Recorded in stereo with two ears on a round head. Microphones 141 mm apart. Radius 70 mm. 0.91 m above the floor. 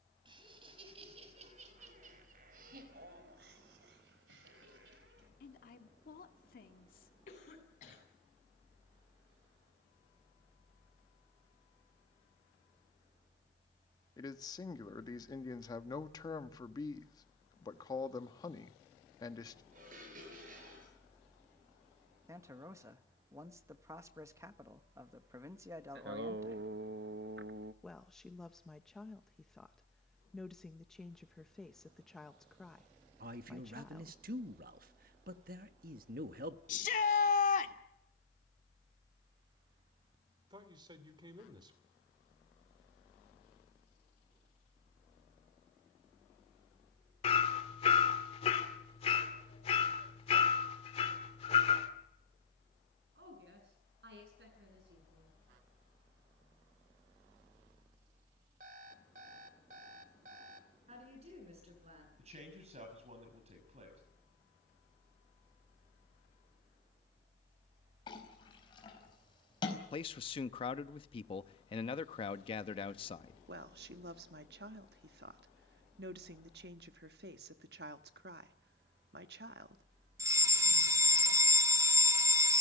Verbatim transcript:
And I bought things. It is singular these Indians have no term for bees, but call them honey, and is Santa Rosa, once the prosperous capital of the Provincia del Oriente. Well, she loves my child, he thought, noticing the change of her face at the child's cry. I feel ravenous too, Ralph, but there is no help. Shit! Thought you said you came in this way. Oh yes, I expect her this evening. How do you do, Mister Plant? The change yourself is one that will take place. The place was soon crowded with people, and another crowd gathered outside. Well, she loves my child, he thought, noticing the change of her face at the child's cry. My child.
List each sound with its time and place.
0.2 s laughter: 30° right (ahead or behind), 5.5 m; by 5.3 s 80° right, 4.5 m
5.4 s a woman speaking: 60° left (ahead or behind), 1.8 m
7.3 s a cough: 45° left (ahead or behind), 9 m
14.2 s a man speaking: 25° left (ahead or behind), 1.1 m
19.7 s dishes clattering: 55° right (ahead or behind), 9.5 m
22.3 s a man speaking: 20° right (ahead or behind), 1.2 m
25.9 s singing: 70° right (ahead or behind), 0.7 m
27.8 s a woman speaking: 5° left (ahead or behind), 0.8 m
33.2 s a man speaking: 60° right (ahead or behind), 1.3 m
36.7 s a shout: 50° left (ahead or behind), 2 m
40.5 s a man speaking: 30° right (ahead or behind), 3 m
47.2 s hammering: 40° left (ahead or behind), 2 m
53.1 s a woman speaking: 75° right (ahead or behind), 9.5 m
58.6 s an alarm clock: 50° right (ahead or behind), 1.9 m
60.9 s a woman speaking: 40° right (ahead or behind), 9 m
62.2 s a man speaking: 45° right (ahead or behind), 6.5 m
68.1 s a clink: 30° left (ahead or behind), 4.5 m
69.9 s a man speaking: 35° left (ahead or behind), 0.8 m
73.5 s a woman speaking: 70° right (ahead or behind), 1.2 m
80.2 s a fire alarm: 20° right (ahead or behind), 1.5 m